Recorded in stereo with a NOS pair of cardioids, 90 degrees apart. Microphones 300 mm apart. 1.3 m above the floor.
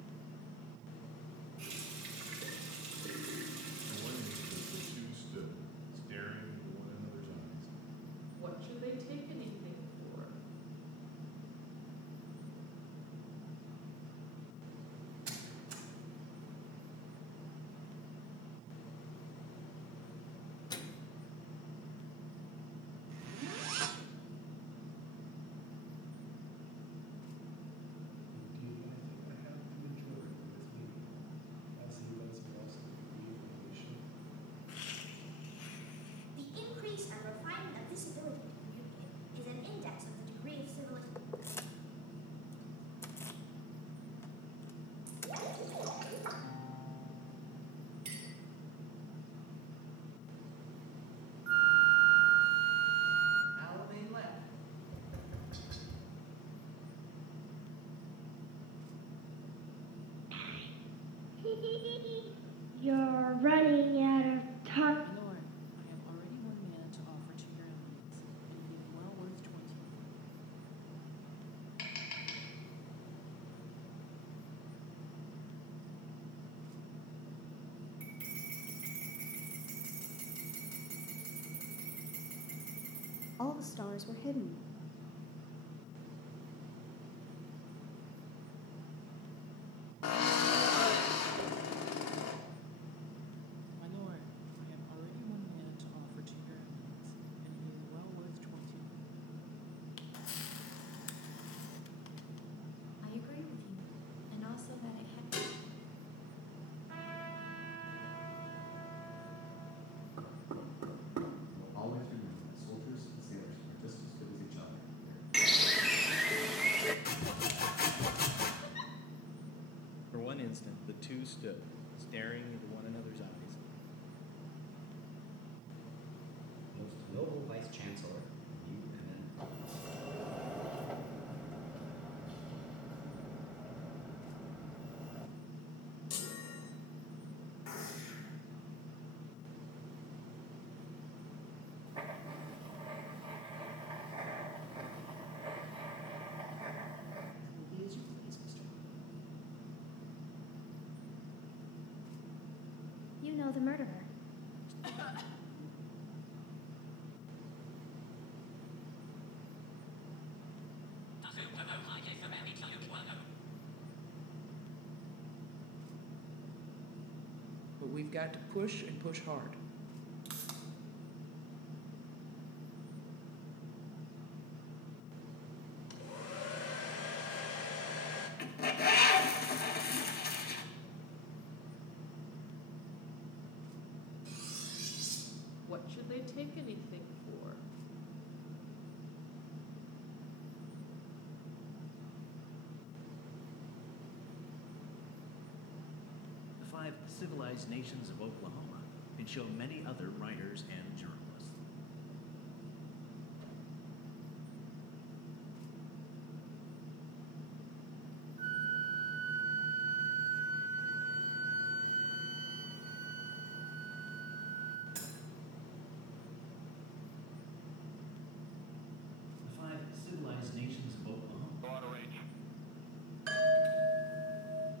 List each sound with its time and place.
1.6 s a running tap: 65° right, 3 m
3.9 s a man speaking: 50° right, 2 m
8.4 s a woman speaking: 65° right, 3 m
15.3 s a squeak: 70° right, 3 m
20.7 s a microwave: 15° left, 0.7 m
23.1 s a zipper: 70° right, 0.5 m
28.3 s a man speaking: 65° right, 3 m
34.7 s laughter: 50° left, 0.9 m
36.4 s a woman speaking: 55° right, 2.5 m
41.1 s keys jangling: 10° left, 0.6 m
45.1 s dripping: 55° right, 2 m
46.4 s a guitar: 60° left, 1.8 m
48.0 s a clink: 70° right, 3 m
51.5 s a flute: 65° right, 0.6 m
53.5 s a woman speaking: 70° right, 3.5 m
54.9 s tapping: 50° right, 1.9 m
60.3 s a child speaking: 50° right, 1.2 m
65.0 s a woman speaking: 50° left, 1.0 m
71.8 s tapping: 70° left, 2 m
78.0 s cutlery clinking: 60° right, 3.5 m
83.4 s a woman speaking: 10° left, 0.8 m
90.0 s a drill: 60° left, 1.2 m
91.4 s a whoosh: 45° right, 1.7 m
93.8 s a woman speaking: 45° right, 0.9 m
100.0 s a camera shutter: 50° left, 0.7 m
103.0 s a woman speaking: 50° left, 1.4 m
105.3 s dishes clattering: 55° left, 1.6 m
106.9 s a trumpet: 65° right, 2.5 m
110.2 s knocking: 55° right, 2 m
111.5 s a man speaking: 65° left, 2 m
115.3 s a bird: straight ahead, 0.9 m
117.0 s sawing: 30° left, 1.1 m
118.6 s a giggle: 25° left, 1.0 m
120.1 s a man speaking: 35° left, 0.8 m
126.7 s a man speaking: 70° right, 3.5 m
129.4 s a sliding door: 5° right, 1.2 m
136.1 s a chime: 60° left, 0.8 m
137.7 s a gunshot: 65° left, 1.5 m
141.9 s writing: 15° right, 0.9 m
147.4 s a man speaking: 50° right, 1.5 m
153.2 s a woman speaking: 45° left, 0.9 m
154.8 s a cough: 65° left, 1.0 m
161.2 s whispering: 15° left, 0.8 m
167.8 s a woman speaking: 35° right, 0.8 m
170.2 s a pop: 45° right, 1.5 m
175.9 s a hair dryer: 55° left, 1.4 m
178.4 s a bird: 30° left, 0.9 m
184.2 s cutlery clinking: 45° right, 2 m
185.7 s a woman speaking: 65° left, 1.2 m
196.6 s a man speaking: 60° left, 1.0 m
203.4 s a whoosh: 60° right, 3.5 m
208.4 s a flute: 25° right, 1.0 m
214.9 s breaking glass: 65° right, 3 m
219.4 s a man speaking: 65° right, 3.5 m
221.6 s a man speaking: 70° right, 0.8 m
223.3 s a chime: 60° right, 3.5 m